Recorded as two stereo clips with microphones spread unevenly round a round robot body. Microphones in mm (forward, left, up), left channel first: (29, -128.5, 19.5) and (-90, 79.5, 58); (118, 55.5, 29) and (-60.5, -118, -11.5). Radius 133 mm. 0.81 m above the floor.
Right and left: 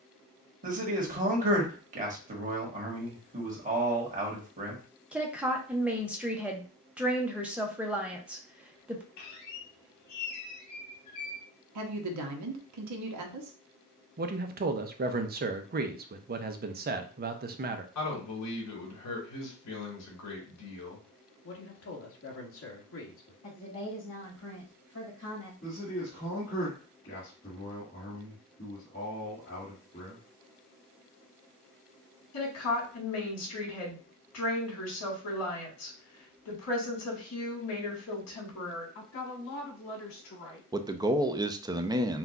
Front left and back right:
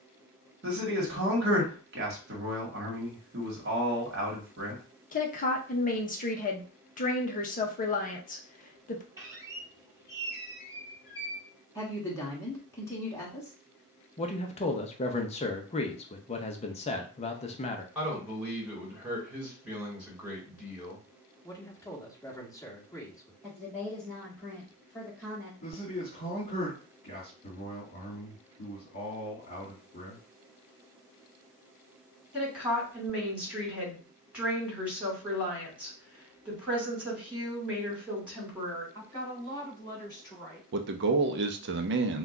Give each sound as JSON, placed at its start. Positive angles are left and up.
{"t": 0.6, "sound": "a man speaking", "azimuth_deg": 180, "distance_m": 1.7}
{"t": 5.1, "sound": "a woman speaking", "azimuth_deg": 20, "distance_m": 0.8}
{"t": 9.2, "sound": "a squeak", "azimuth_deg": -55, "distance_m": 2.0}
{"t": 11.8, "sound": "a woman speaking", "azimuth_deg": 125, "distance_m": 1.0}
{"t": 14.2, "sound": "a man speaking", "azimuth_deg": 100, "distance_m": 0.6}
{"t": 17.9, "sound": "a man speaking", "azimuth_deg": -50, "distance_m": 3.0}
{"t": 21.4, "sound": "a man speaking", "azimuth_deg": -35, "distance_m": 2.0}
{"t": 23.4, "sound": "a woman speaking", "azimuth_deg": -45, "distance_m": 2.5}
{"t": 25.6, "sound": "a man speaking", "azimuth_deg": -10, "distance_m": 2.0}
{"t": 32.3, "sound": "a woman speaking", "azimuth_deg": -55, "distance_m": 2.5}
{"t": 39.0, "sound": "a woman speaking", "azimuth_deg": -35, "distance_m": 2.5}
{"t": 40.7, "sound": "a man speaking", "azimuth_deg": -160, "distance_m": 0.5}